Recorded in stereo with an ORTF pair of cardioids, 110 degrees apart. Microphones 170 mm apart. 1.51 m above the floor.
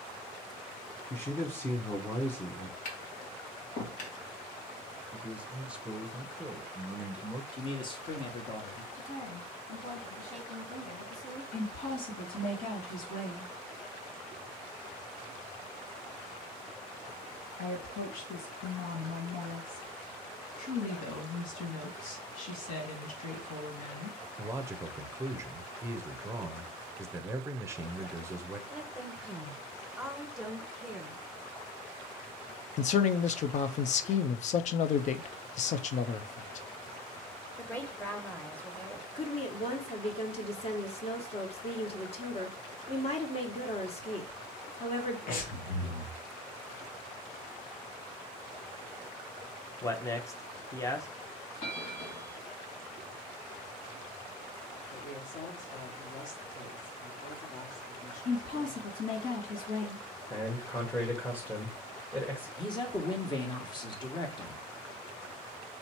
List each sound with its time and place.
1.1 s a man speaking: 15° left, 0.8 m
2.9 s tapping: 60° left, 1.5 m
5.1 s a man speaking: 10° right, 0.9 m
7.5 s a man speaking: 30° left, 1.2 m
8.9 s a woman speaking: 50° left, 1.9 m
11.5 s a woman speaking: 70° left, 2.5 m
17.6 s a woman speaking: 60° left, 2 m
20.6 s a woman speaking: 55° left, 2 m
24.4 s a man speaking: 15° right, 0.7 m
28.7 s a woman speaking: 5° right, 1.5 m
32.8 s a man speaking: 50° left, 0.6 m
37.6 s a woman speaking: 10° left, 1.3 m
39.1 s a woman speaking: 40° left, 1.4 m
45.3 s breathing: 60° left, 1.0 m
49.8 s a man speaking: 20° left, 0.8 m
51.6 s a bell: 60° left, 2 m
54.9 s a woman speaking: 55° left, 1.5 m
58.2 s a woman speaking: 65° left, 2 m
60.3 s a man speaking: 10° left, 1.1 m
62.6 s a man speaking: 30° left, 1.3 m